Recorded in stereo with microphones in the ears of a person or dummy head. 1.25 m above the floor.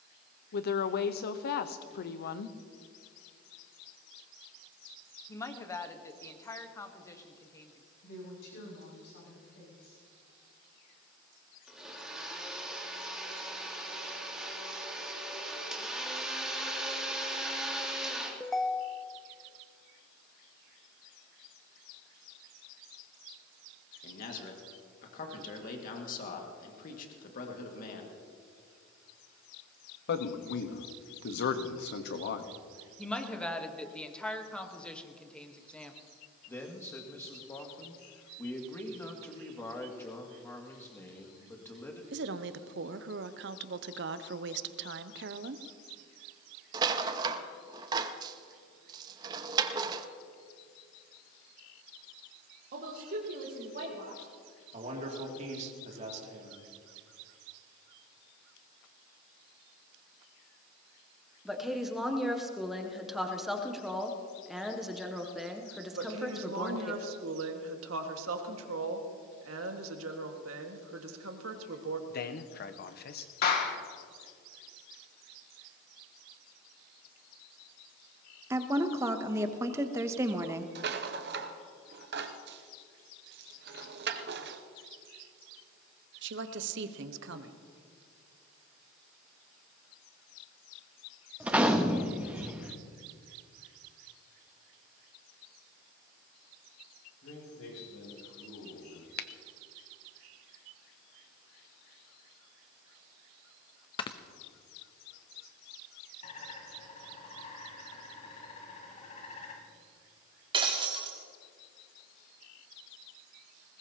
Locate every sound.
0.5 s a woman speaking: 65° left (ahead or behind), 0.9 m
5.3 s a woman speaking: 25° left (ahead or behind), 1.2 m
8.0 s a woman speaking: 70° left (ahead or behind), 6.5 m
11.7 s a blender: 5° left (ahead or behind), 3 m
18.4 s a ringtone: 10° left (ahead or behind), 0.5 m
24.0 s a man speaking: 45° left (ahead or behind), 2 m
30.1 s a man speaking: 65° left (ahead or behind), 1.2 m
33.0 s a woman speaking: 15° left (ahead or behind), 1.3 m
36.5 s a man speaking: 20° left (ahead or behind), 2.5 m
42.1 s a woman speaking: 55° right (ahead or behind), 0.6 m
46.7 s a rattle: 30° right (ahead or behind), 0.7 m
52.7 s a woman speaking: 45° right (ahead or behind), 1.6 m
54.7 s a man speaking: 45° right (ahead or behind), 2.5 m
61.5 s a woman speaking: 5° left (ahead or behind), 0.8 m
65.9 s a woman speaking: 85° right, 1.8 m
72.1 s a man speaking: 55° left (ahead or behind), 0.9 m
73.4 s a clap: 65° left (ahead or behind), 1.8 m
78.5 s a woman speaking: 20° right (ahead or behind), 0.8 m
80.8 s a rattle: 55° right (ahead or behind), 0.7 m
86.2 s a woman speaking: 70° right (ahead or behind), 1.0 m
91.4 s a gunshot: 10° right (ahead or behind), 0.7 m
97.2 s a man speaking: 90° left, 7.5 m
99.2 s a finger snap: 60° left (ahead or behind), 0.6 m
104.0 s snoring: 35° left (ahead or behind), 0.7 m
106.2 s a bird: 40° left (ahead or behind), 2.5 m
110.5 s breaking glass: 25° right (ahead or behind), 1.0 m